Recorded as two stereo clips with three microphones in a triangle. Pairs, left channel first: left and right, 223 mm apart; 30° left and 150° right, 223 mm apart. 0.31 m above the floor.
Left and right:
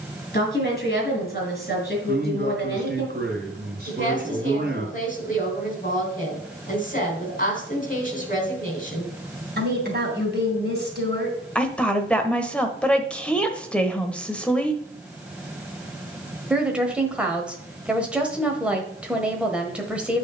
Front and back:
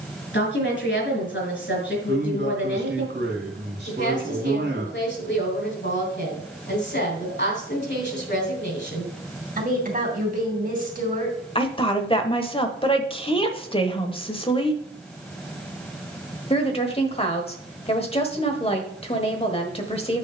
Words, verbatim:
Documentary evidence on this subject would do more than anything. He passed his hand complacently over his bald head and said with ostentatious resignation, I mean, about you being Miss Stewart? I thought of that myself, but I can't stay home, Cicely. Through the drifting clouds, there was just enough light to enable them to perceive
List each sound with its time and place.
0.3 s a woman speaking: 50° left, 3.5 m
2.1 s a man speaking: 120° right, 2.5 m
3.9 s a woman speaking: 45° left, 3 m
9.6 s a woman speaking: 110° right, 2.5 m
11.6 s a woman speaking: 15° left, 1.0 m
16.5 s a woman speaking: 10° right, 1.1 m